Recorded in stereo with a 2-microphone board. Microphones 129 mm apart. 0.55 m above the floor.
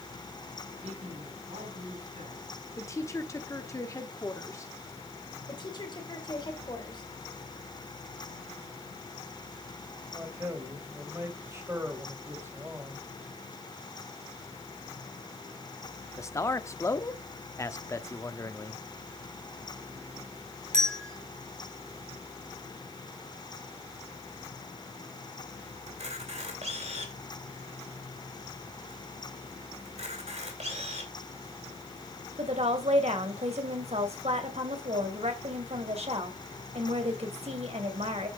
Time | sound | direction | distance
0.8 | a man speaking | 65° right (ahead or behind) | 6 m
2.8 | a woman speaking | 25° left (ahead or behind) | 1.2 m
5.5 | a woman speaking | 35° left (ahead or behind) | 2.5 m
10.1 | a man speaking | 20° right (ahead or behind) | 3.5 m
16.2 | a man speaking | 20° left (ahead or behind) | 0.7 m
20.7 | a bell | 55° right (ahead or behind) | 3 m
25.9 | a camera shutter | 60° right (ahead or behind) | 3 m
32.4 | a woman speaking | 55° right (ahead or behind) | 2.5 m